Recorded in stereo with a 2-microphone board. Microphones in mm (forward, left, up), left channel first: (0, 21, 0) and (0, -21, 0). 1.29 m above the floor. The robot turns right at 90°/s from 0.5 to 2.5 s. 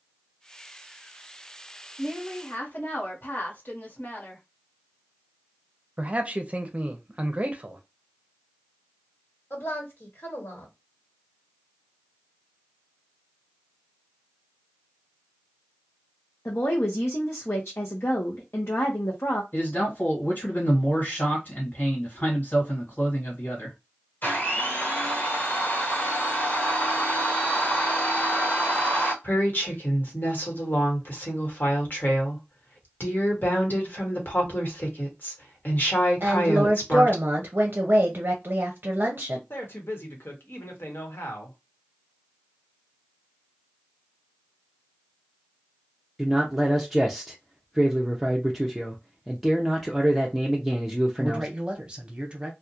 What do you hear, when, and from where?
2.0 s a woman speaking: straight ahead, 1.1 m; by 4.4 s 50° left, 1.1 m
6.0 s a man speaking: 30° right (ahead or behind), 0.6 m
9.5 s a woman speaking: 60° left (ahead or behind), 1.3 m
16.4 s a woman speaking: 60° left (ahead or behind), 0.6 m
19.5 s a man speaking: 50° left (ahead or behind), 1.4 m
24.2 s a blender: 50° left (ahead or behind), 1.3 m
29.2 s a woman speaking: 50° left (ahead or behind), 1.2 m
36.2 s a woman speaking: 55° right (ahead or behind), 0.5 m
39.5 s a man speaking: 65° left (ahead or behind), 1.1 m
46.2 s a man speaking: centre (ahead or behind), 0.5 m
51.2 s a man speaking: 25° right (ahead or behind), 0.8 m